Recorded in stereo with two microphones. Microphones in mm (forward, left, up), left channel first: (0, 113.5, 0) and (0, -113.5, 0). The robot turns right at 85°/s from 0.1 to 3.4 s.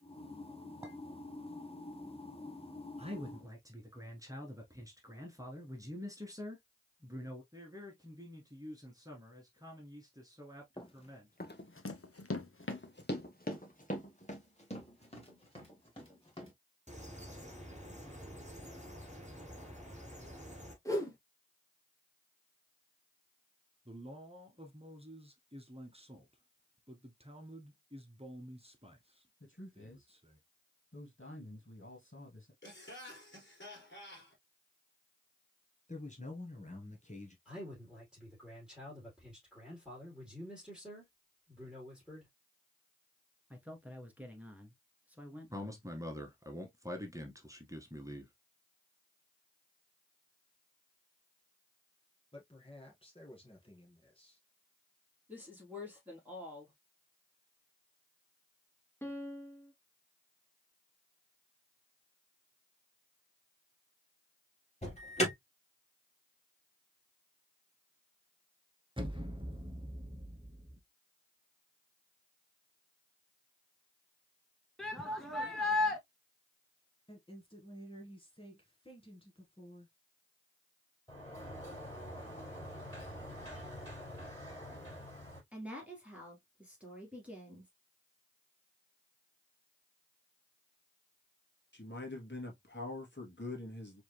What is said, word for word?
I wouldn't like to be the grandchild of a pinched grandfather, would you, Mister Sir? Bruno... They are very convenient to use in summer, as common yeast is so apt to ferment. The law of Moses is like salt, but the Talmud is balmy spice. The truth is, those diamonds we all saw this... There was no one around the cage. I wouldn't like to be the grandchild of a pinched grandfather, would you, Mister Sir? Bruno whispered. I felt that I was getting on, so I went... Promised my mother I won't fight again till she gives me leave. But perhaps there was nothing in this. This is worse than all. An instant later, he sank fainting to the floor. And that is how the story begins. She might have been a power for good in his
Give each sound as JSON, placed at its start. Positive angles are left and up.
{"t": 0.8, "sound": "a clink", "side_deg": -15, "distance_m": 1.7}
{"t": 3.0, "sound": "a man speaking", "azimuth_deg": -65, "distance_m": 1.2}
{"t": 7.5, "sound": "a man speaking", "side_deg": -15, "distance_m": 1.4}
{"t": 10.8, "sound": "running footsteps", "side_deg": 20, "distance_m": 1.1}
{"t": 16.9, "sound": "a bird", "side_deg": -30, "distance_m": 1.6}
{"t": 20.9, "sound": "a whoosh", "side_deg": 15, "distance_m": 1.7}
{"t": 23.9, "sound": "a man speaking", "side_deg": -25, "distance_m": 1.2}
{"t": 29.4, "sound": "a man speaking", "side_deg": 60, "distance_m": 2.5}
{"t": 32.6, "sound": "laughter", "side_deg": 55, "distance_m": 2.5}
{"t": 35.9, "sound": "a man speaking", "side_deg": 30, "distance_m": 1.4}
{"t": 37.5, "sound": "a man speaking", "side_deg": 0, "distance_m": 3.0}
{"t": 43.5, "sound": "a man speaking", "side_deg": -5, "distance_m": 1.2}
{"t": 45.5, "sound": "a man speaking", "side_deg": -15, "distance_m": 1.1}
{"t": 52.3, "sound": "a man speaking", "side_deg": 25, "distance_m": 1.9}
{"t": 55.3, "sound": "a woman speaking", "side_deg": -10, "distance_m": 3.0}
{"t": 59.0, "sound": "a piano", "side_deg": 10, "distance_m": 0.9}
{"t": 64.8, "sound": "an alarm", "side_deg": 30, "distance_m": 2.5}
{"t": 69.0, "sound": "an explosion", "side_deg": -20, "distance_m": 0.9}
{"t": 74.8, "sound": "a shout", "side_deg": 0, "distance_m": 1.1}
{"t": 77.1, "sound": "a woman speaking", "side_deg": 25, "distance_m": 1.2}
{"t": 81.1, "sound": "a sliding door", "side_deg": 15, "distance_m": 4.0}
{"t": 85.5, "sound": "a woman speaking", "side_deg": -5, "distance_m": 2.0}
{"t": 91.7, "sound": "a man speaking", "side_deg": 50, "distance_m": 2.0}